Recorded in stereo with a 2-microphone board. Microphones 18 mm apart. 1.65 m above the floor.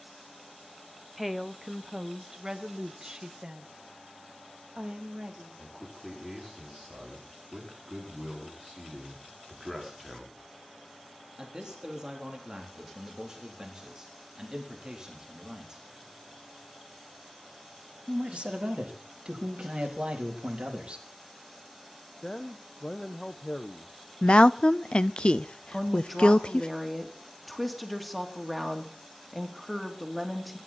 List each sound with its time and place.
1.2 s a woman speaking: 5° right (ahead or behind), 0.8 m; by 5.5 s 40° right (ahead or behind), 3 m
5.6 s a man speaking: 5° right (ahead or behind), 5 m
11.4 s a man speaking: 30° right (ahead or behind), 4 m
18.1 s a man speaking: 60° right (ahead or behind), 3 m
22.2 s a man speaking: 25° left (ahead or behind), 0.9 m
24.2 s a woman speaking: 55° left (ahead or behind), 0.5 m
25.7 s a woman speaking: centre (ahead or behind), 2.5 m